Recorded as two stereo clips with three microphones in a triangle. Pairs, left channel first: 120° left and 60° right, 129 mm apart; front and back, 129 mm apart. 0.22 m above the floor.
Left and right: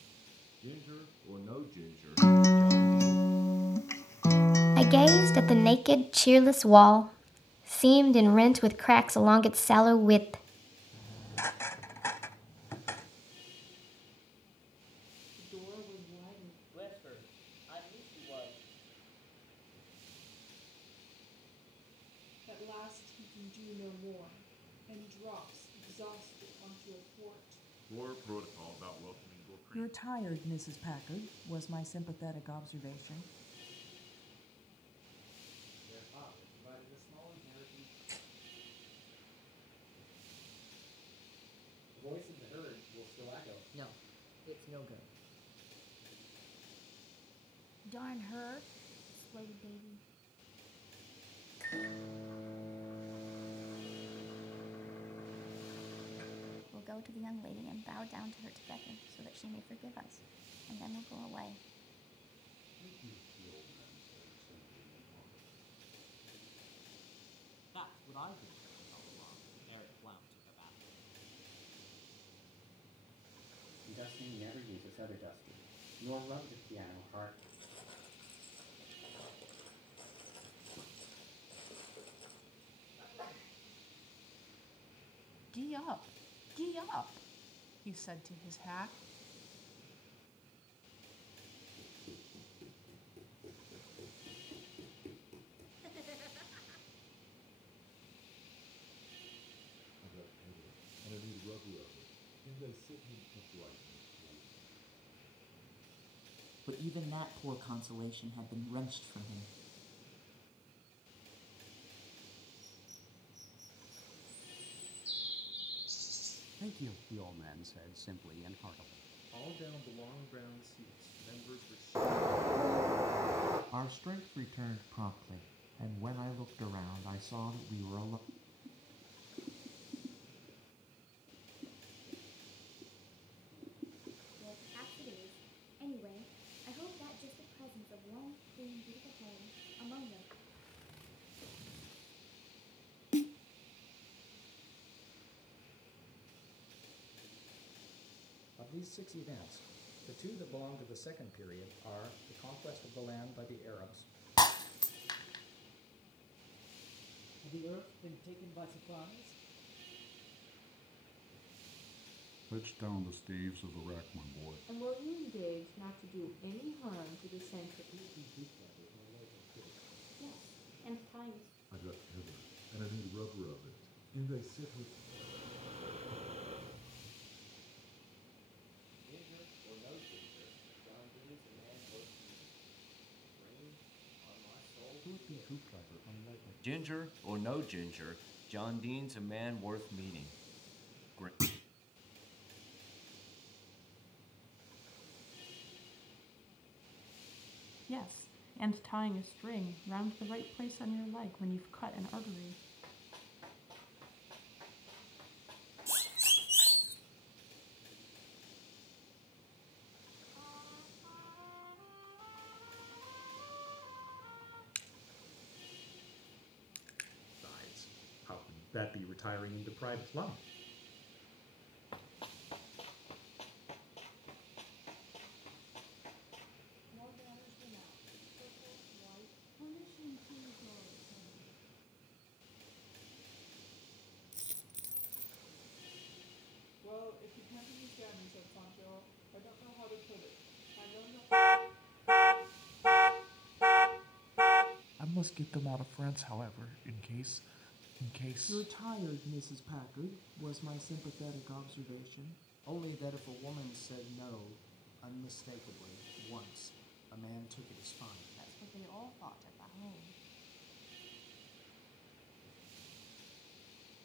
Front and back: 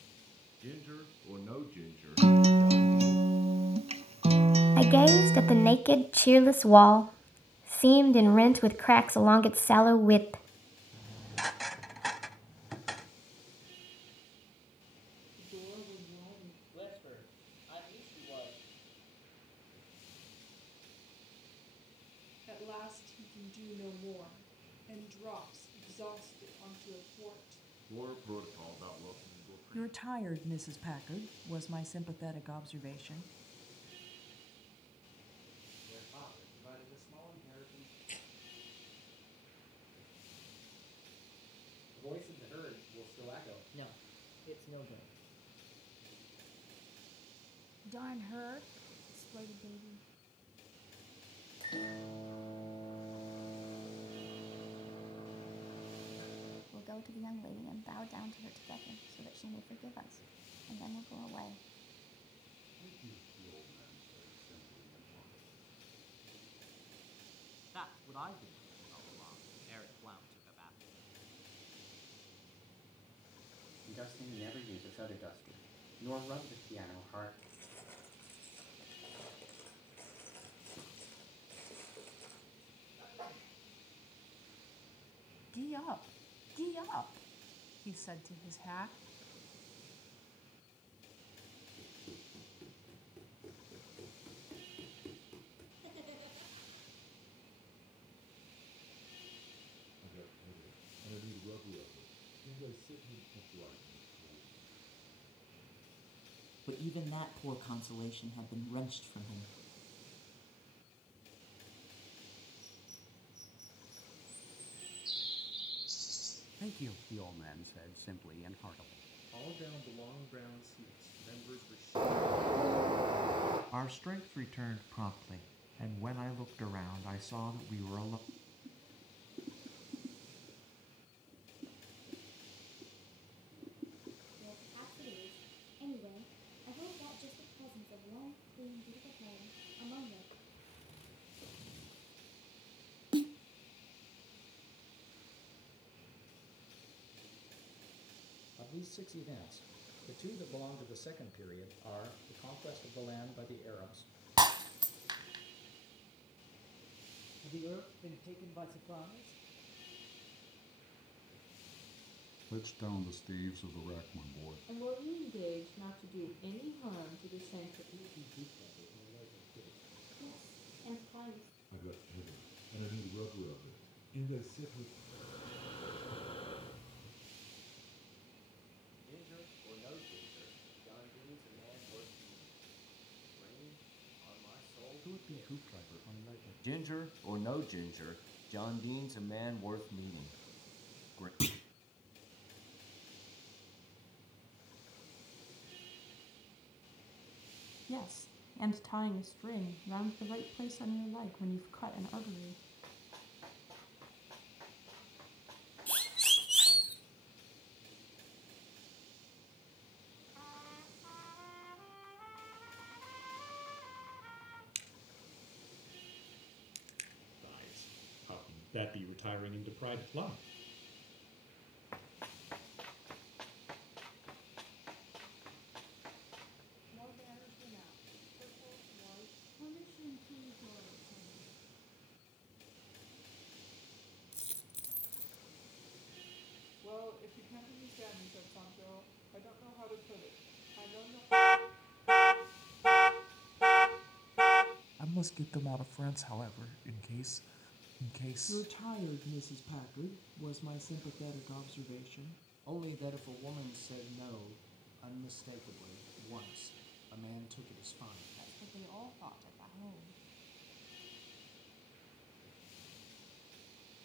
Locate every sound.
0.6 s a man speaking: 100° right, 3 m; by 3.2 s 135° left, 1.5 m
2.2 s a guitar: straight behind, 0.6 m
4.8 s a woman speaking: 30° left, 1.1 m
10.9 s dishes clattering: 90° left, 0.9 m
15.4 s a woman speaking: 140° right, 6 m
16.7 s a man speaking: 45° left, 7.5 m
22.5 s a woman speaking: 90° right, 5.5 m
27.9 s a man speaking: 140° right, 2.5 m
29.7 s a woman speaking: 95° left, 1.3 m
35.9 s a man speaking: 90° right, 7.5 m
38.0 s tearing paper: 5° left, 1.5 m
42.0 s a man speaking: 90° right, 9.5 m
43.7 s a man speaking: 15° right, 2.5 m
47.8 s a woman speaking: 175° left, 1.0 m
51.6 s a microwave: 50° left, 3 m
56.7 s a woman speaking: 25° left, 1.3 m
62.8 s a man speaking: 105° right, 10 m
67.7 s a man speaking: 95° left, 2 m
73.9 s a man speaking: 85° right, 7.5 m
77.4 s keys jangling: 75° left, 4 m
83.0 s a sneeze: 120° right, 8.5 m
85.5 s a woman speaking: 45° left, 1.1 m
91.8 s running footsteps: 100° right, 9.5 m; by 95.7 s 85° right, 9 m
95.8 s laughter: 145° right, 3 m
100.0 s a man speaking: 130° right, 4 m
106.7 s a man speaking: 25° right, 2 m
112.6 s a bird: 70° right, 5.5 m
114.3 s a bird: 95° right, 4.5 m
116.6 s a man speaking: 55° right, 1.0 m
119.3 s a man speaking: 60° left, 3.5 m
122.0 s a bird: 125° right, 3 m
123.7 s a man speaking: 90° right, 1.5 m
128.3 s boiling: 115° right, 1.9 m
134.4 s a woman speaking: 135° right, 4 m
140.3 s footsteps: 35° left, 5.5 m; by 142.1 s 45° left, 6 m
143.1 s a snare drum: 130° left, 1.1 m
148.6 s a man speaking: 60° left, 3.5 m
154.4 s breaking glass: 150° left, 0.8 m
157.4 s a man speaking: 80° left, 6.5 m
162.5 s a man speaking: straight ahead, 1.8 m
164.7 s a woman speaking: 50° left, 6 m
167.9 s a man speaking: 80° right, 4.5 m
170.2 s a woman speaking: 140° right, 6 m
171.7 s a man speaking: 5° right, 3 m
175.0 s breathing: 40° right, 1.1 m
179.1 s a man speaking: 95° right, 7 m
185.1 s a man speaking: 80° left, 1.2 m
186.6 s a man speaking: 25° left, 1.7 m
191.4 s a clunk: straight ahead, 2 m
197.9 s a woman speaking: 45° left, 2 m
202.8 s running footsteps: 120° right, 8 m; by 206.8 s 115° right, 12 m
205.9 s a siren: 55° right, 2 m; by 206.9 s 110° right, 2.5 m
210.3 s a trumpet: 95° right, 2.5 m
214.8 s a crack: 160° right, 1.6 m
217.4 s a man speaking: straight behind, 3 m
221.9 s running footsteps: 70° left, 1.7 m; by 226.6 s 95° left, 5 m
226.9 s a woman speaking: 100° right, 5.5 m
229.6 s a woman speaking: 65° left, 2 m
234.3 s a dropped coin: 35° right, 0.9 m
236.8 s a woman speaking: 90° left, 5.5 m
241.3 s an alarm: 80° right, 1.2 m
245.0 s a woman speaking: straight ahead, 1.0 m
248.5 s a woman speaking: 15° right, 2 m
252.7 s a man speaking: 160° left, 2 m
258.4 s a woman speaking: 165° left, 1.8 m